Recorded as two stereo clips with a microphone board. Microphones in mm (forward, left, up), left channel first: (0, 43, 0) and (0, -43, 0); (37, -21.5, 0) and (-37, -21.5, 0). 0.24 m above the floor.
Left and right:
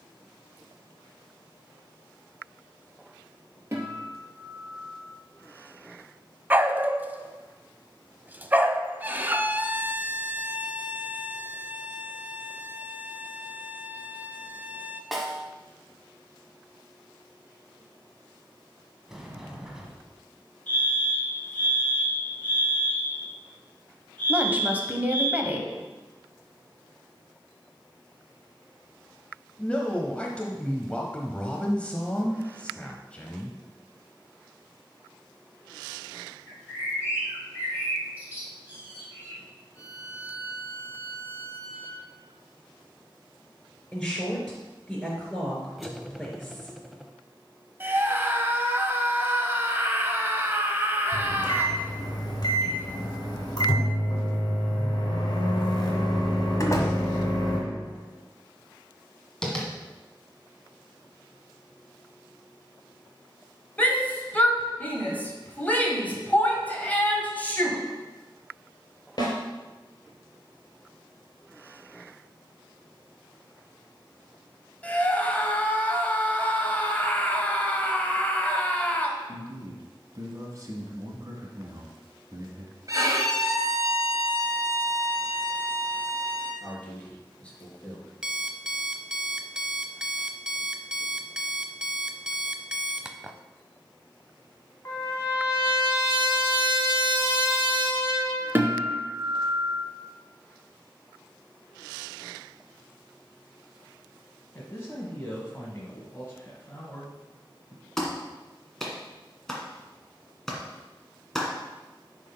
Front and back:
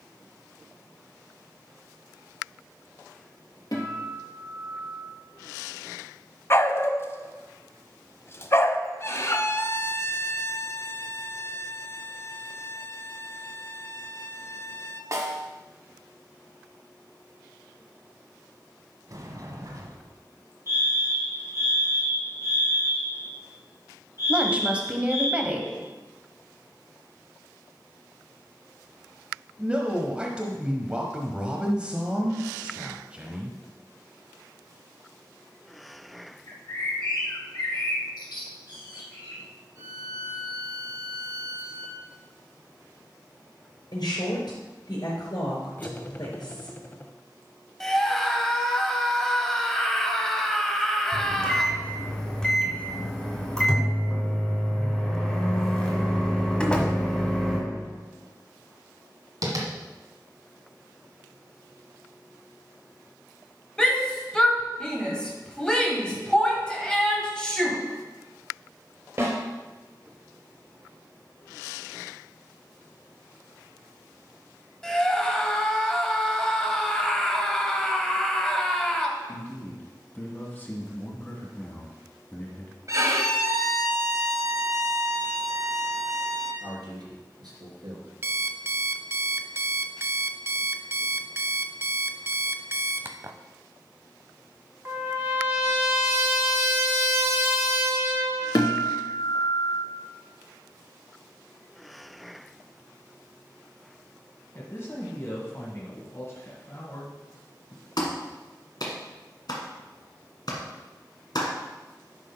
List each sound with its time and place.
3.7 s a guitar: 30° right, 2.5 m
6.5 s a dog barking: 30° right, 0.5 m
9.0 s a violin: 30° right, 0.7 m
15.1 s a snare drum: straight behind, 1.3 m
19.1 s a sliding door: 170° right, 1.3 m
20.7 s a fire alarm: 155° left, 3 m
24.3 s a woman speaking: 130° right, 1.0 m
29.6 s a man speaking: 135° left, 1.0 m
36.5 s a bird: 20° right, 3.5 m
39.8 s a violin: 145° left, 4 m
43.9 s a woman speaking: 5° left, 4 m
45.8 s cutlery clinking: 5° right, 0.5 m
47.8 s a scream: 80° right, 1.2 m
51.1 s a microwave: 80° left, 2 m
56.6 s a door slam: 70° left, 1.3 m
59.4 s tapping: 170° left, 1.6 m
63.8 s a shout: 60° left, 1.6 m
69.2 s a snare drum: 130° left, 3 m
74.8 s a scream: 65° left, 1.1 m
79.3 s a man speaking: 60° right, 1.8 m
82.9 s a violin: 140° right, 1.9 m
86.6 s a man speaking: 165° left, 3.5 m
88.2 s an alarm clock: 165° right, 0.6 m
94.8 s a trumpet: 135° left, 1.9 m
98.5 s a guitar: 25° right, 1.5 m
104.5 s a man speaking: 40° left, 1.4 m
108.0 s a clap: 5° left, 1.7 m